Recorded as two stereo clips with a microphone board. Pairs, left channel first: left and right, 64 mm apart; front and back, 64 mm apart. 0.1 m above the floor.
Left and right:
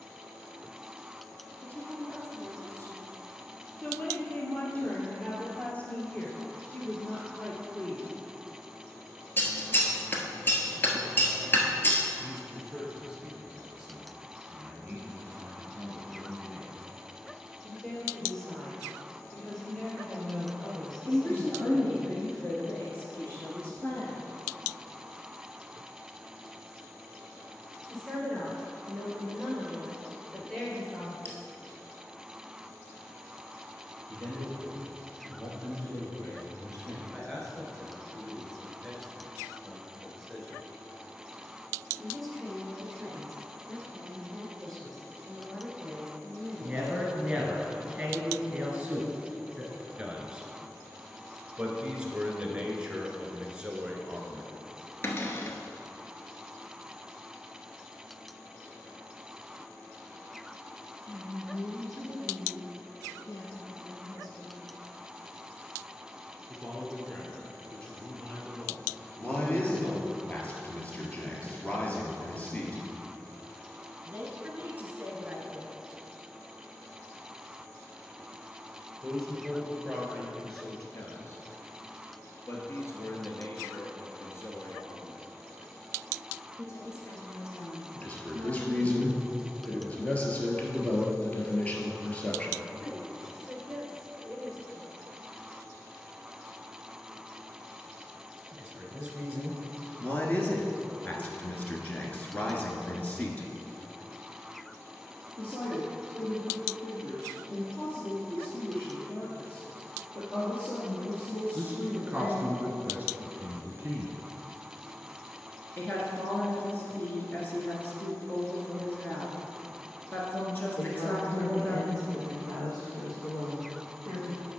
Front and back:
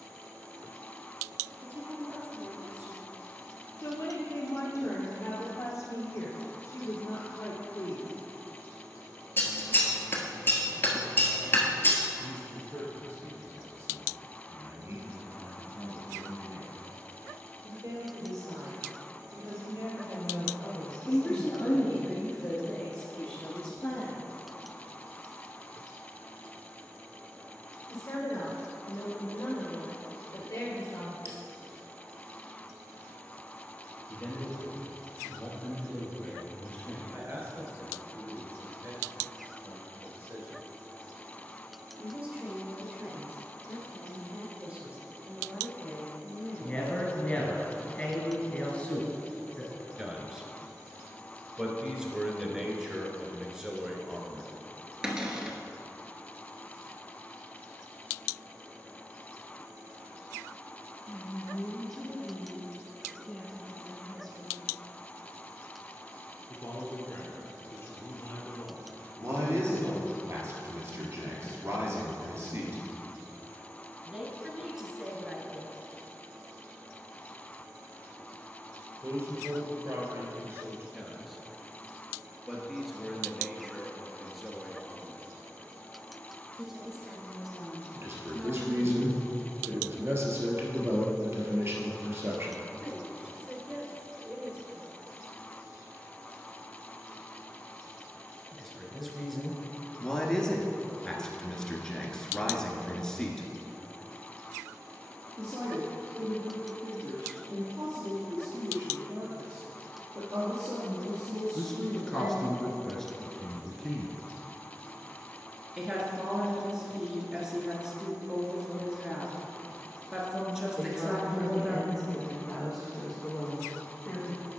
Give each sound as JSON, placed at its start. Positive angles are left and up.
{"t": 1.6, "sound": "a woman speaking", "azimuth_deg": 150, "distance_m": 2.0}
{"t": 3.8, "sound": "a woman speaking", "azimuth_deg": 25, "distance_m": 2.0}
{"t": 9.4, "sound": "scissors", "azimuth_deg": 40, "distance_m": 1.3}
{"t": 12.2, "sound": "a man speaking", "azimuth_deg": -165, "distance_m": 2.5}
{"t": 17.6, "sound": "a woman speaking", "azimuth_deg": 170, "distance_m": 3.0}
{"t": 21.1, "sound": "a woman speaking", "azimuth_deg": 60, "distance_m": 1.6}
{"t": 27.9, "sound": "a woman speaking", "azimuth_deg": 10, "distance_m": 2.0}
{"t": 31.2, "sound": "a bell", "azimuth_deg": 145, "distance_m": 1.6}
{"t": 34.1, "sound": "a man speaking", "azimuth_deg": 70, "distance_m": 2.5}
{"t": 37.1, "sound": "a man speaking", "azimuth_deg": 180, "distance_m": 2.0}
{"t": 42.0, "sound": "a woman speaking", "azimuth_deg": -175, "distance_m": 1.7}
{"t": 46.6, "sound": "a man speaking", "azimuth_deg": -35, "distance_m": 1.6}
{"t": 50.0, "sound": "a man speaking", "azimuth_deg": -130, "distance_m": 1.1}
{"t": 55.0, "sound": "a cupboard door", "azimuth_deg": 110, "distance_m": 1.1}
{"t": 61.1, "sound": "a woman speaking", "azimuth_deg": 85, "distance_m": 2.0}
{"t": 66.5, "sound": "a man speaking", "azimuth_deg": 20, "distance_m": 1.8}
{"t": 69.2, "sound": "a man speaking", "azimuth_deg": 150, "distance_m": 2.0}
{"t": 74.0, "sound": "a woman speaking", "azimuth_deg": -115, "distance_m": 1.2}
{"t": 79.0, "sound": "a man speaking", "azimuth_deg": 180, "distance_m": 2.0}
{"t": 80.9, "sound": "a man speaking", "azimuth_deg": 90, "distance_m": 1.4}
{"t": 86.6, "sound": "a woman speaking", "azimuth_deg": 95, "distance_m": 1.8}
{"t": 87.9, "sound": "a man speaking", "azimuth_deg": 150, "distance_m": 1.6}
{"t": 92.8, "sound": "a woman speaking", "azimuth_deg": -160, "distance_m": 1.1}
{"t": 98.5, "sound": "a man speaking", "azimuth_deg": -90, "distance_m": 1.1}
{"t": 100.0, "sound": "a man speaking", "azimuth_deg": 65, "distance_m": 1.2}
{"t": 105.4, "sound": "a woman speaking", "azimuth_deg": 145, "distance_m": 1.9}
{"t": 111.5, "sound": "a man speaking", "azimuth_deg": -75, "distance_m": 1.3}
{"t": 115.8, "sound": "a woman speaking", "azimuth_deg": 115, "distance_m": 1.5}
{"t": 120.8, "sound": "a woman speaking", "azimuth_deg": 90, "distance_m": 2.5}